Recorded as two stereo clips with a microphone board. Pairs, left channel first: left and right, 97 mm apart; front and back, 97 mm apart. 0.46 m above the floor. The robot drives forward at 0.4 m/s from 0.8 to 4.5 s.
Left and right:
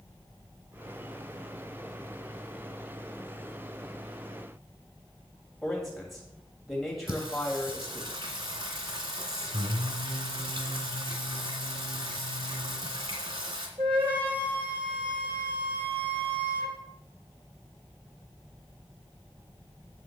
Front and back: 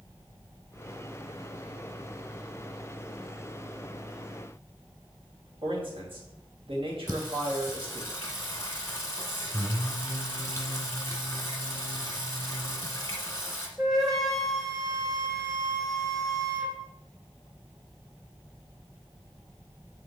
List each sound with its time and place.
5.6 s a man speaking: straight behind, 3 m
7.1 s singing: 65° right, 1.9 m
13.8 s a flute: 90° right, 1.8 m